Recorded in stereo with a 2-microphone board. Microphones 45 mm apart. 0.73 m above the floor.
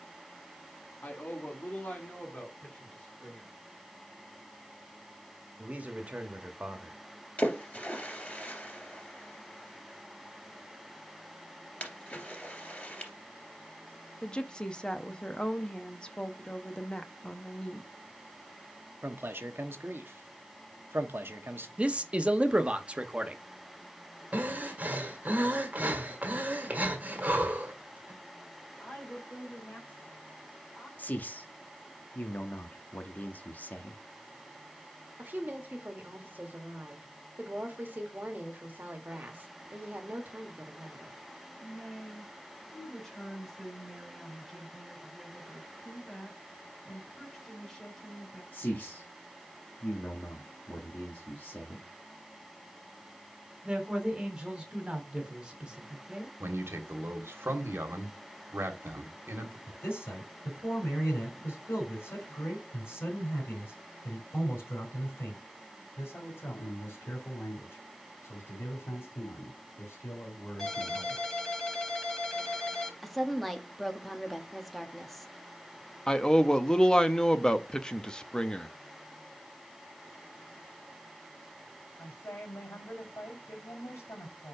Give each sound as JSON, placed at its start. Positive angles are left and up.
{"t": 1.0, "sound": "a man speaking", "side_deg": 45, "distance_m": 1.3}
{"t": 5.6, "sound": "a man speaking", "side_deg": -35, "distance_m": 1.4}
{"t": 7.4, "sound": "a splash", "side_deg": 35, "distance_m": 2.0}
{"t": 14.2, "sound": "a woman speaking", "side_deg": 20, "distance_m": 0.6}
{"t": 19.0, "sound": "a man speaking", "side_deg": -60, "distance_m": 1.0}
{"t": 21.8, "sound": "a man speaking", "side_deg": -30, "distance_m": 0.8}
{"t": 24.3, "sound": "breathing", "side_deg": -40, "distance_m": 1.6}
{"t": 28.8, "sound": "a woman speaking", "side_deg": 40, "distance_m": 3.0}
{"t": 31.0, "sound": "a man speaking", "side_deg": 40, "distance_m": 1.0}
{"t": 35.2, "sound": "a woman speaking", "side_deg": -45, "distance_m": 1.5}
{"t": 41.6, "sound": "a woman speaking", "side_deg": 5, "distance_m": 3.0}
{"t": 48.5, "sound": "a man speaking", "side_deg": 45, "distance_m": 1.6}
{"t": 53.6, "sound": "a man speaking", "side_deg": -20, "distance_m": 2.0}
{"t": 56.4, "sound": "a man speaking", "side_deg": -70, "distance_m": 1.5}
{"t": 59.7, "sound": "a man speaking", "side_deg": 70, "distance_m": 4.0}
{"t": 66.0, "sound": "a man speaking", "side_deg": 70, "distance_m": 3.0}
{"t": 70.6, "sound": "a ringtone", "side_deg": 10, "distance_m": 3.0}
{"t": 73.0, "sound": "a woman speaking", "side_deg": 5, "distance_m": 1.1}
{"t": 76.1, "sound": "a man speaking", "side_deg": 20, "distance_m": 0.6}
{"t": 82.0, "sound": "a woman speaking", "side_deg": 70, "distance_m": 4.0}